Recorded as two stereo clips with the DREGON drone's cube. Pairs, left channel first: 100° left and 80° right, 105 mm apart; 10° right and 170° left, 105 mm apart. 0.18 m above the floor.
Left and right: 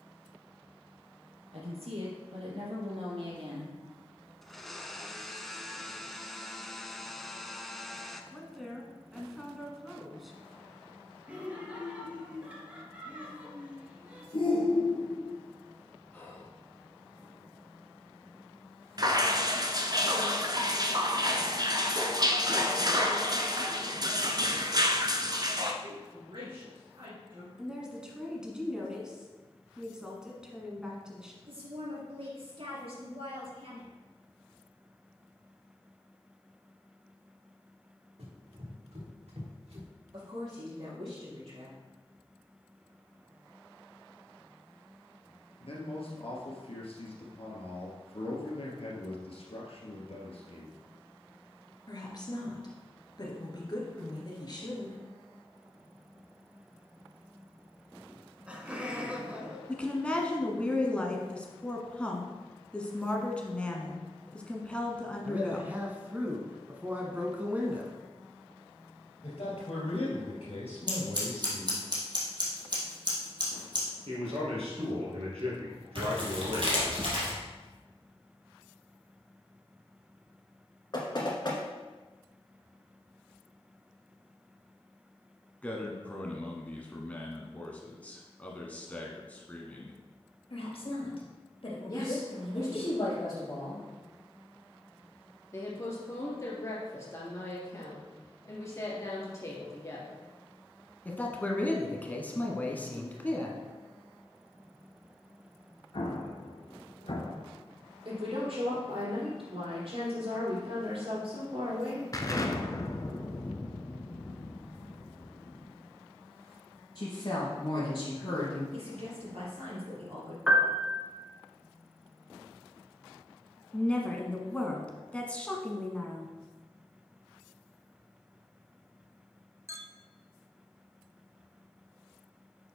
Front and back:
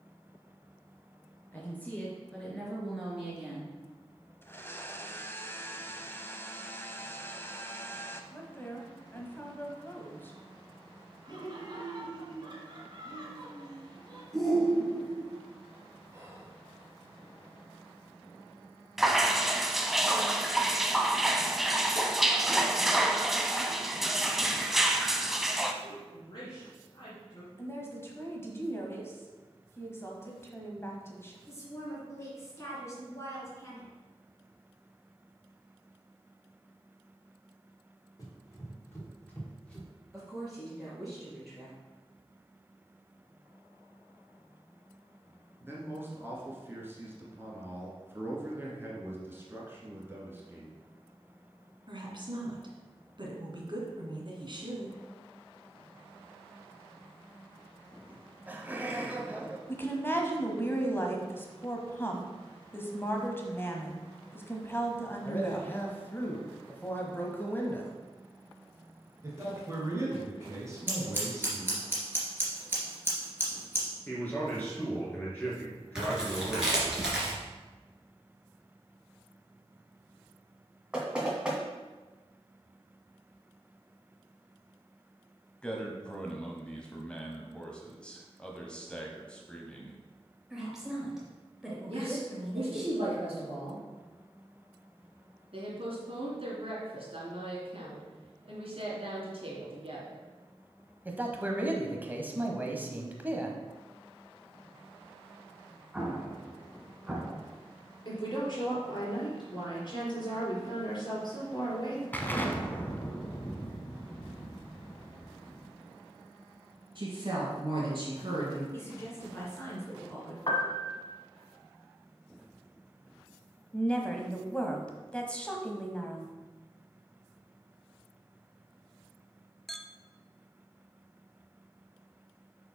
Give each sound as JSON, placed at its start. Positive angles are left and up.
{"t": 1.5, "sound": "a woman speaking", "azimuth_deg": -80, "distance_m": 3.0}
{"t": 4.4, "sound": "a blender", "azimuth_deg": 15, "distance_m": 0.7}
{"t": 8.3, "sound": "a woman speaking", "azimuth_deg": 10, "distance_m": 1.2}
{"t": 11.2, "sound": "laughter", "azimuth_deg": -150, "distance_m": 2.0}
{"t": 14.3, "sound": "a shout", "azimuth_deg": 75, "distance_m": 2.0}
{"t": 16.1, "sound": "whispering", "azimuth_deg": 145, "distance_m": 1.7}
{"t": 19.0, "sound": "dripping", "azimuth_deg": -105, "distance_m": 0.7}
{"t": 25.8, "sound": "a woman speaking", "azimuth_deg": -55, "distance_m": 2.0}
{"t": 27.6, "sound": "a woman speaking", "azimuth_deg": -5, "distance_m": 1.4}
{"t": 31.5, "sound": "a woman speaking", "azimuth_deg": -70, "distance_m": 3.5}
{"t": 38.2, "sound": "running footsteps", "azimuth_deg": -70, "distance_m": 3.5}
{"t": 40.1, "sound": "a woman speaking", "azimuth_deg": -100, "distance_m": 3.0}
{"t": 45.6, "sound": "a man speaking", "azimuth_deg": 105, "distance_m": 2.0}
{"t": 51.9, "sound": "a woman speaking", "azimuth_deg": 140, "distance_m": 1.9}
{"t": 58.1, "sound": "laughter", "azimuth_deg": -140, "distance_m": 1.2}
{"t": 59.7, "sound": "a woman speaking", "azimuth_deg": 35, "distance_m": 1.1}
{"t": 65.2, "sound": "a man speaking", "azimuth_deg": -40, "distance_m": 1.0}
{"t": 69.2, "sound": "a man speaking", "azimuth_deg": 110, "distance_m": 3.0}
{"t": 70.9, "sound": "scissors", "azimuth_deg": -120, "distance_m": 2.5}
{"t": 74.1, "sound": "a man speaking", "azimuth_deg": -85, "distance_m": 3.5}
{"t": 76.0, "sound": "tearing paper", "azimuth_deg": -110, "distance_m": 3.0}
{"t": 80.9, "sound": "knocking", "azimuth_deg": 90, "distance_m": 1.8}
{"t": 85.6, "sound": "a man speaking", "azimuth_deg": 50, "distance_m": 1.1}
{"t": 90.5, "sound": "a woman speaking", "azimuth_deg": 80, "distance_m": 3.0}
{"t": 91.9, "sound": "a man speaking", "azimuth_deg": 140, "distance_m": 3.0}
{"t": 95.5, "sound": "a woman speaking", "azimuth_deg": 160, "distance_m": 2.5}
{"t": 101.0, "sound": "a man speaking", "azimuth_deg": 135, "distance_m": 1.0}
{"t": 105.9, "sound": "an explosion", "azimuth_deg": 90, "distance_m": 1.1}
{"t": 108.0, "sound": "a woman speaking", "azimuth_deg": -55, "distance_m": 4.0}
{"t": 112.1, "sound": "an explosion", "azimuth_deg": 55, "distance_m": 0.8}
{"t": 117.0, "sound": "a woman speaking", "azimuth_deg": 140, "distance_m": 2.5}
{"t": 118.7, "sound": "a woman speaking", "azimuth_deg": -75, "distance_m": 3.0}
{"t": 120.5, "sound": "a piano", "azimuth_deg": -5, "distance_m": 1.1}
{"t": 123.7, "sound": "a woman speaking", "azimuth_deg": 45, "distance_m": 1.0}
{"t": 129.7, "sound": "a clink", "azimuth_deg": -95, "distance_m": 0.6}